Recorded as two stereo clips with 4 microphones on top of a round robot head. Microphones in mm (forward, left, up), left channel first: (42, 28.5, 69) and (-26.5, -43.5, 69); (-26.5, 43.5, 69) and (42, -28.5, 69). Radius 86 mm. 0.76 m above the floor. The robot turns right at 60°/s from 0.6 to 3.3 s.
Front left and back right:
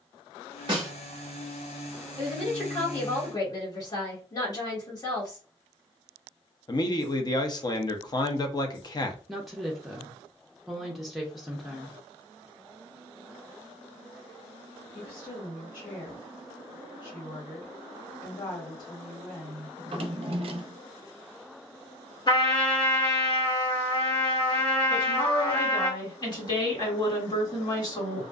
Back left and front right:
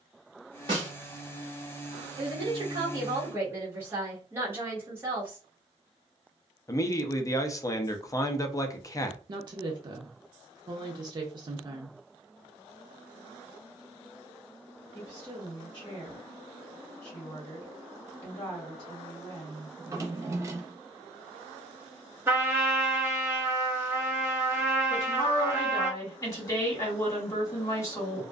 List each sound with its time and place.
0.7 s a snare drum: 90° right, 1.1 m; by 0.9 s 75° right, 1.1 m
2.2 s a woman speaking: 55° right, 1.2 m; by 5.4 s 15° left, 1.2 m
6.7 s a man speaking: 85° left, 0.6 m
9.3 s a woman speaking: 45° right, 0.6 m
14.9 s a woman speaking: 75° left, 1.6 m
19.8 s a drawer: 105° right, 0.5 m
22.3 s a trumpet: 20° left, 1.9 m
24.9 s a woman speaking: 80° left, 1.8 m